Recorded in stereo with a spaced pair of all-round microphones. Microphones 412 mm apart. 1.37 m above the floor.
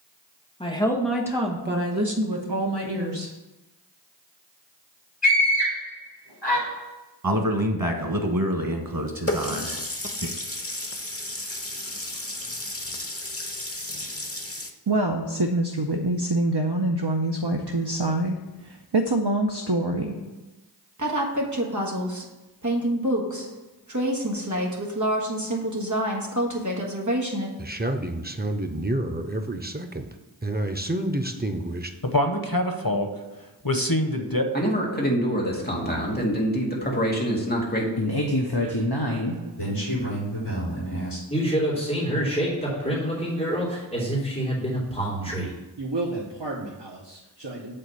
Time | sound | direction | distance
0.6 | a woman speaking | 15° left (ahead or behind) | 1.8 m
5.2 | a scream | 85° left | 4 m
7.2 | a man speaking | 55° right (ahead or behind) | 1.3 m
9.3 | a running tap | 35° left (ahead or behind) | 0.8 m
14.9 | a woman speaking | 70° right (ahead or behind) | 0.6 m
21.0 | a woman speaking | 45° right (ahead or behind) | 1.5 m
27.6 | a man speaking | 25° right (ahead or behind) | 0.6 m
32.0 | a man speaking | 55° left (ahead or behind) | 0.9 m
34.5 | a man speaking | 25° left (ahead or behind) | 1.9 m
38.0 | a man speaking | 70° left (ahead or behind) | 0.9 m
39.6 | a man speaking | 85° left | 4.5 m
41.3 | a man speaking | 20° left (ahead or behind) | 3 m
45.8 | a man speaking | 80° right | 1.2 m